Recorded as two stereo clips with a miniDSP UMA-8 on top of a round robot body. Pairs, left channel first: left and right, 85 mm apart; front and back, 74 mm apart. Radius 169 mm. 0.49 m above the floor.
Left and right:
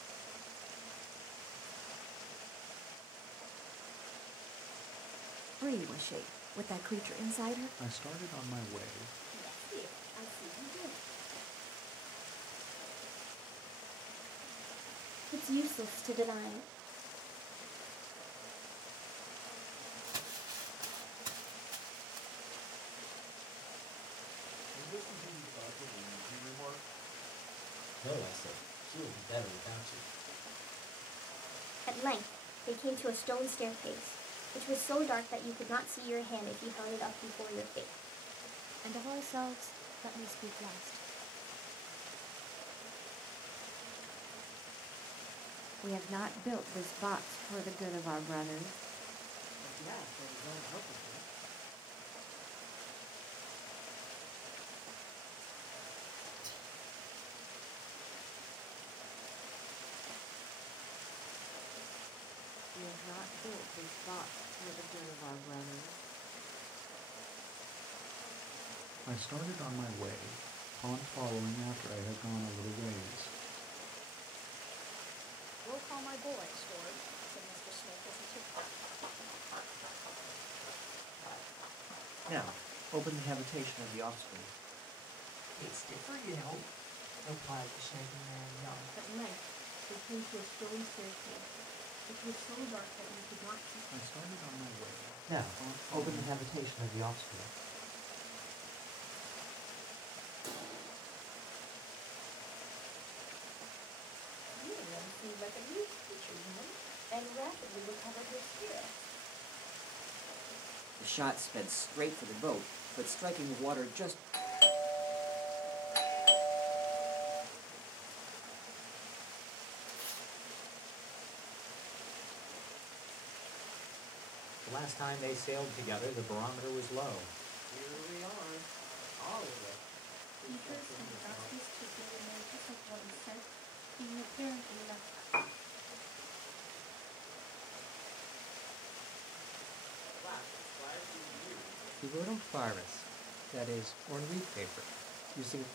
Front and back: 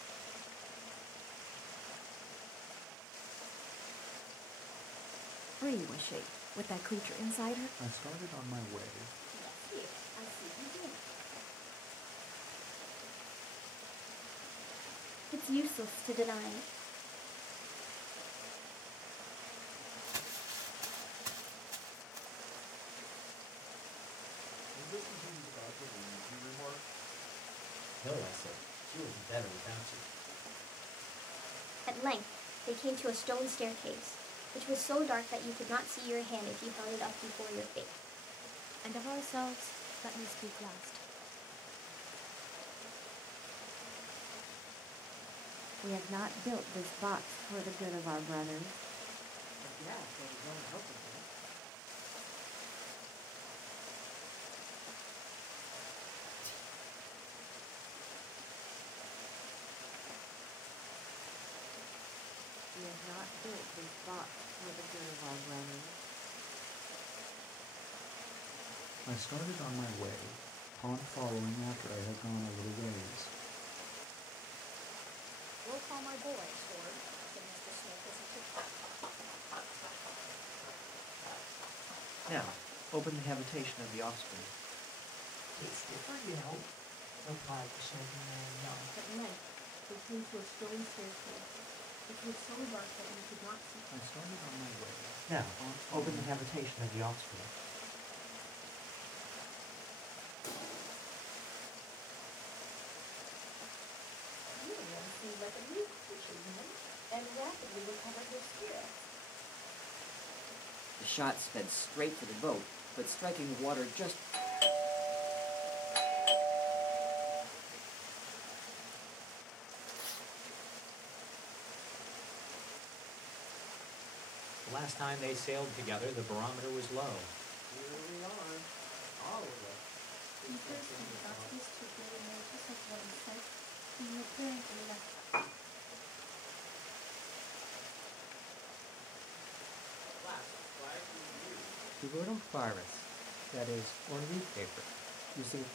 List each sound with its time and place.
5.6 s a woman speaking: 50° right, 0.8 m
7.8 s a man speaking: straight behind, 0.7 m
9.3 s a woman speaking: 20° left, 2 m
15.3 s a woman speaking: 60° right, 1.2 m
20.0 s crumpling: 135° right, 1.2 m
24.7 s a man speaking: 20° right, 2.5 m
28.0 s a man speaking: 55° left, 1.6 m
31.9 s a woman speaking: 115° left, 1.2 m
38.8 s a woman speaking: 80° right, 0.9 m
45.8 s a woman speaking: straight behind, 0.7 m
49.6 s a man speaking: 50° left, 1.6 m
56.4 s whispering: 60° right, 1.6 m
62.8 s a woman speaking: 110° left, 1.1 m
69.1 s a man speaking: 20° right, 1.1 m
75.7 s a woman speaking: 170° left, 0.9 m
78.5 s running footsteps: 95° right, 1.3 m; by 82.6 s 45° left, 1.6 m
82.3 s a man speaking: 55° right, 1.3 m
85.5 s a woman speaking: 10° left, 2.5 m
89.0 s a woman speaking: 20° right, 1.5 m
93.9 s a man speaking: 40° right, 1.1 m
95.3 s a man speaking: 120° right, 1.5 m
100.4 s a pop: 40° right, 1.3 m
104.5 s a woman speaking: 15° left, 3 m
111.0 s a man speaking: 50° right, 1.4 m
114.3 s a doorbell: 45° left, 2 m
119.9 s tearing paper: 20° left, 3 m
124.7 s a man speaking: 90° left, 1.5 m
127.7 s a woman speaking: straight ahead, 2 m
130.5 s a woman speaking: 25° right, 2.5 m
135.3 s a piano: 25° left, 1.5 m
140.1 s a man speaking: 45° left, 1.8 m
142.0 s a man speaking: 20° right, 0.9 m